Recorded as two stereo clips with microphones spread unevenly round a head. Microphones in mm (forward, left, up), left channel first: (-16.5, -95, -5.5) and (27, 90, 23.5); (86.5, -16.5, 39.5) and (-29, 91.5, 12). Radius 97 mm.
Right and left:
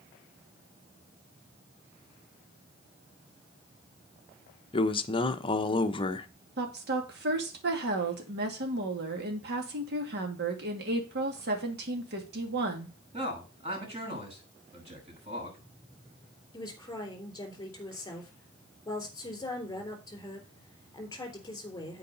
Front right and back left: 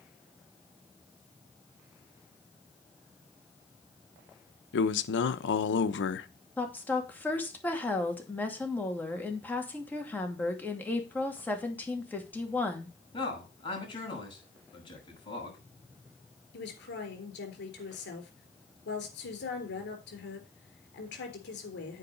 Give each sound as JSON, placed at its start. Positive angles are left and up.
{"t": 4.7, "sound": "a man speaking", "azimuth_deg": -40, "distance_m": 0.8}
{"t": 6.6, "sound": "a woman speaking", "azimuth_deg": 40, "distance_m": 2.5}
{"t": 13.1, "sound": "a man speaking", "azimuth_deg": 15, "distance_m": 6.5}
{"t": 16.5, "sound": "a woman speaking", "azimuth_deg": -30, "distance_m": 3.5}